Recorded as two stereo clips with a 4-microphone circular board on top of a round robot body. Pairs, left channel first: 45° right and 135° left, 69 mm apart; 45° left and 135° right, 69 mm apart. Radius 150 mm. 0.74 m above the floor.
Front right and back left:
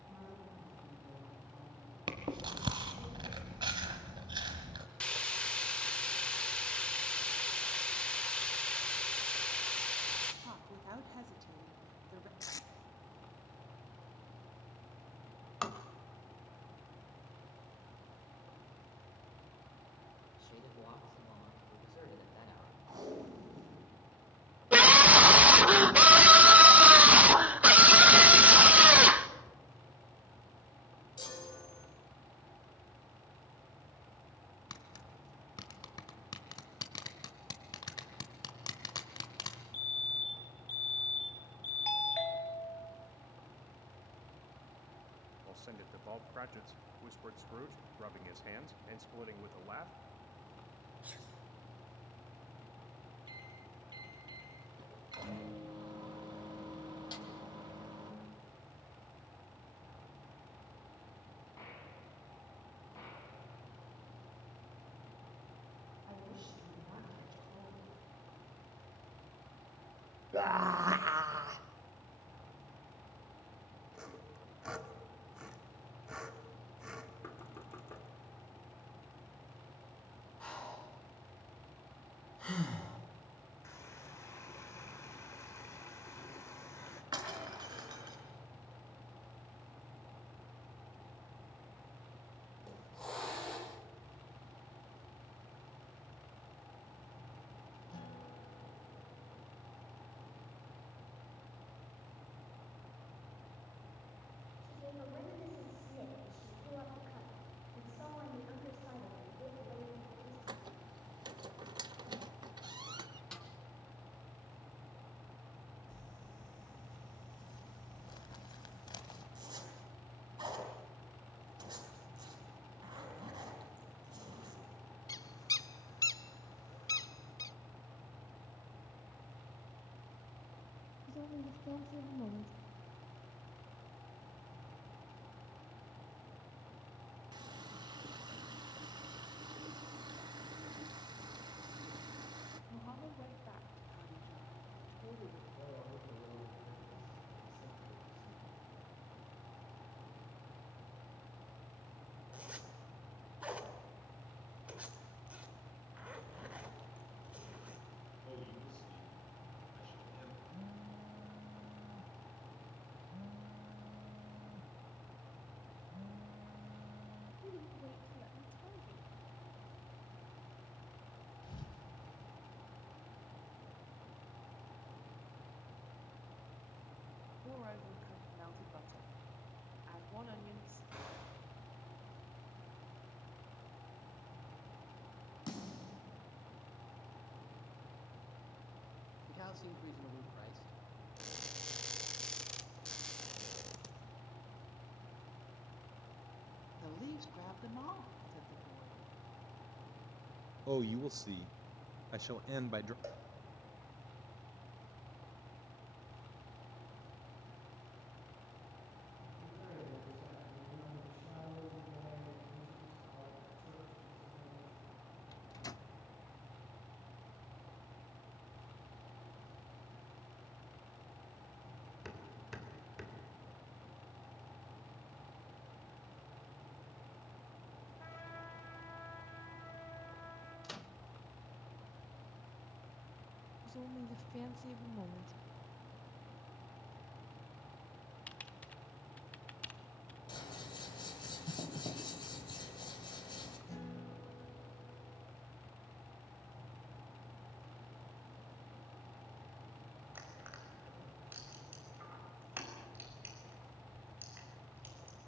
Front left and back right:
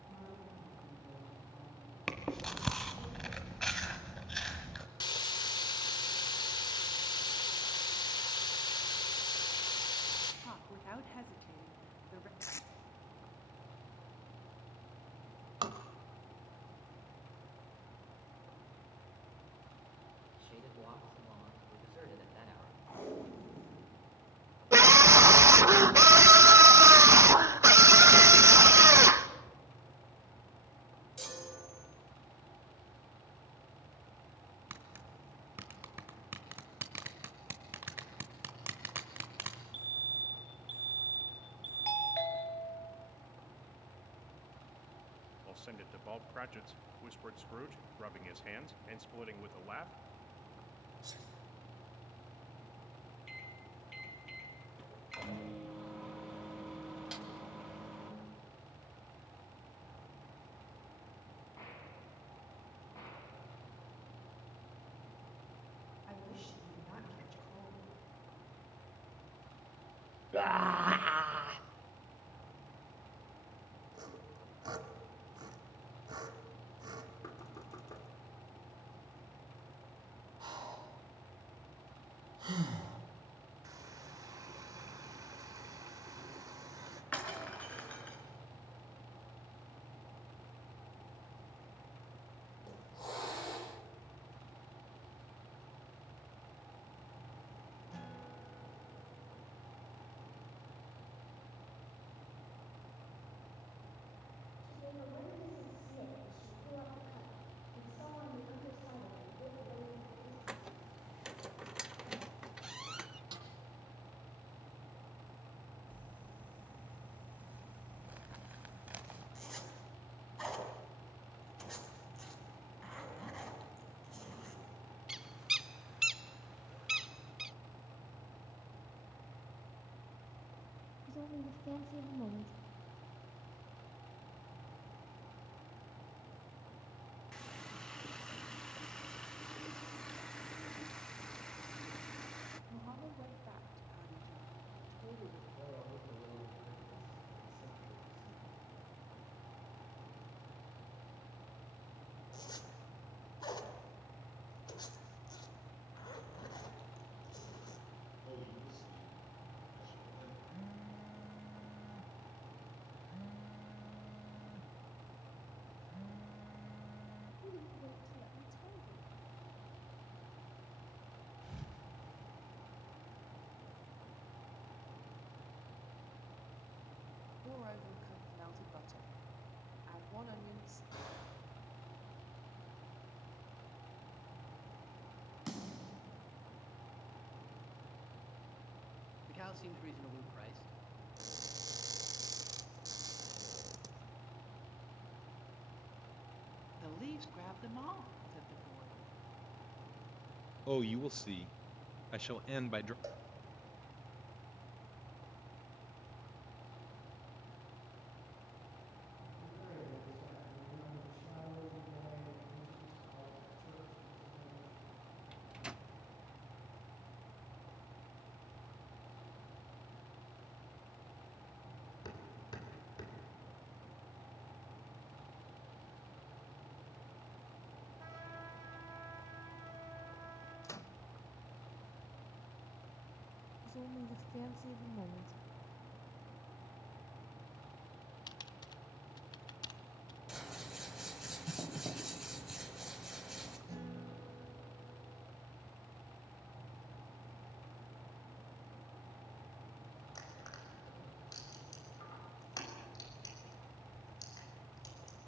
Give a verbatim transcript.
Without hesitating, the rest. Shaded walks and lawns were deserted at that hour. I'll send it to Bob Cratchit's, whispered Scrooge, rubbing his hands and splitting with a laugh. I wish you would not catch cold. When the witness is sealed and secure up the cut, and so on the underside of the big blade of the instrument. Darling, just stand here a moment. Mahalo went back to Kadijah and told her the Pharaoh is the royal highness and scepter of the sea. Oh, you will see. I shall tempt him. Please wait to let me tell you. Pour over a cup of melted butter. Add one onion. The cows seem to reasonable price. The leaves grab them all, said the boy. Oh, you will see. I shall end by dr- Today, this afternoon, the shadows of day moved out of church into village. It was only the fancy of a moment.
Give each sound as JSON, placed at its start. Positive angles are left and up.
{"t": 0.1, "sound": "a woman speaking", "azimuth_deg": 65, "distance_m": 9.0}
{"t": 2.1, "sound": "chewing", "azimuth_deg": 130, "distance_m": 0.9}
{"t": 5.0, "sound": "frying", "azimuth_deg": 30, "distance_m": 0.6}
{"t": 10.4, "sound": "a woman speaking", "azimuth_deg": 110, "distance_m": 1.7}
{"t": 12.4, "sound": "tape being pulled", "azimuth_deg": -5, "distance_m": 1.0}
{"t": 15.6, "sound": "tapping", "azimuth_deg": -125, "distance_m": 0.9}
{"t": 20.4, "sound": "a man speaking", "azimuth_deg": -60, "distance_m": 5.0}
{"t": 22.9, "sound": "tape being pulled", "azimuth_deg": 105, "distance_m": 5.5}
{"t": 24.7, "sound": "a scream", "azimuth_deg": -165, "distance_m": 1.2}
{"t": 31.2, "sound": "a chime", "azimuth_deg": -35, "distance_m": 7.5}
{"t": 34.7, "sound": "tapping", "azimuth_deg": -75, "distance_m": 1.3}
{"t": 39.7, "sound": "a fire alarm", "azimuth_deg": -60, "distance_m": 7.0}
{"t": 41.9, "sound": "a doorbell", "azimuth_deg": 0, "distance_m": 3.0}
{"t": 45.5, "sound": "a man speaking", "azimuth_deg": 150, "distance_m": 1.3}
{"t": 51.0, "sound": "a sneeze", "azimuth_deg": -155, "distance_m": 4.0}
{"t": 53.3, "sound": "a microwave", "azimuth_deg": 140, "distance_m": 6.5}
{"t": 57.1, "sound": "a snare drum", "azimuth_deg": -50, "distance_m": 3.5}
{"t": 61.6, "sound": "a gunshot", "azimuth_deg": 0, "distance_m": 8.0}
{"t": 66.1, "sound": "a woman speaking", "azimuth_deg": 130, "distance_m": 8.5}
{"t": 70.3, "sound": "a scream", "azimuth_deg": 165, "distance_m": 0.8}
{"t": 73.9, "sound": "sawing", "azimuth_deg": -145, "distance_m": 1.9}
{"t": 77.2, "sound": "knocking", "azimuth_deg": 10, "distance_m": 2.5}
{"t": 80.4, "sound": "breathing", "azimuth_deg": -120, "distance_m": 2.5}
{"t": 83.6, "sound": "a running tap", "azimuth_deg": -95, "distance_m": 1.9}
{"t": 87.1, "sound": "breaking glass", "azimuth_deg": 115, "distance_m": 5.5}
{"t": 92.6, "sound": "a hiss", "azimuth_deg": 35, "distance_m": 9.5}
{"t": 97.9, "sound": "a guitar", "azimuth_deg": -40, "distance_m": 1.2}
{"t": 104.6, "sound": "a woman speaking", "azimuth_deg": 40, "distance_m": 5.0}
{"t": 110.5, "sound": "a squeak", "azimuth_deg": 145, "distance_m": 0.7}
{"t": 113.3, "sound": "a snare drum", "azimuth_deg": -125, "distance_m": 2.0}
{"t": 115.9, "sound": "crumpling", "azimuth_deg": -65, "distance_m": 1.2}
{"t": 119.3, "sound": "a zipper", "azimuth_deg": 130, "distance_m": 5.0}
{"t": 125.1, "sound": "a bird", "azimuth_deg": -55, "distance_m": 0.6}
{"t": 131.1, "sound": "a woman speaking", "azimuth_deg": -40, "distance_m": 1.4}
{"t": 137.3, "sound": "a running tap", "azimuth_deg": 125, "distance_m": 0.8}
{"t": 142.7, "sound": "a woman speaking", "azimuth_deg": -100, "distance_m": 2.0}
{"t": 145.5, "sound": "a man speaking", "azimuth_deg": -55, "distance_m": 4.0}
{"t": 152.3, "sound": "a zipper", "azimuth_deg": 65, "distance_m": 2.5}
{"t": 158.2, "sound": "a man speaking", "azimuth_deg": 30, "distance_m": 8.0}
{"t": 160.4, "sound": "a phone buzzing", "azimuth_deg": 125, "distance_m": 0.7}
{"t": 167.4, "sound": "a woman speaking", "azimuth_deg": 25, "distance_m": 1.9}
{"t": 171.4, "sound": "a thud", "azimuth_deg": -50, "distance_m": 1.9}
{"t": 177.4, "sound": "a woman speaking", "azimuth_deg": -170, "distance_m": 2.0}
{"t": 180.9, "sound": "a gunshot", "azimuth_deg": 60, "distance_m": 9.0}
{"t": 185.5, "sound": "a snare drum", "azimuth_deg": -50, "distance_m": 6.5}
{"t": 189.3, "sound": "a man speaking", "azimuth_deg": -30, "distance_m": 1.8}
{"t": 191.2, "sound": "crushing", "azimuth_deg": -120, "distance_m": 1.5}
{"t": 196.8, "sound": "a woman speaking", "azimuth_deg": -30, "distance_m": 1.6}
{"t": 200.7, "sound": "a man speaking", "azimuth_deg": 125, "distance_m": 0.5}
{"t": 203.0, "sound": "a cowbell", "azimuth_deg": -175, "distance_m": 1.9}
{"t": 209.4, "sound": "a man speaking", "azimuth_deg": 80, "distance_m": 8.5}
{"t": 215.3, "sound": "a microwave", "azimuth_deg": -60, "distance_m": 0.7}
{"t": 222.1, "sound": "hammering", "azimuth_deg": 45, "distance_m": 3.5}
{"t": 228.0, "sound": "a trumpet", "azimuth_deg": -100, "distance_m": 8.0}
{"t": 230.6, "sound": "a microwave", "azimuth_deg": 45, "distance_m": 1.0}
{"t": 233.7, "sound": "a woman speaking", "azimuth_deg": 40, "distance_m": 1.1}
{"t": 238.3, "sound": "typing on a keyboard", "azimuth_deg": 25, "distance_m": 0.5}
{"t": 240.3, "sound": "scissors", "azimuth_deg": -50, "distance_m": 2.5}
{"t": 243.7, "sound": "a guitar", "azimuth_deg": -90, "distance_m": 3.5}
{"t": 250.2, "sound": "crushing", "azimuth_deg": 75, "distance_m": 5.5}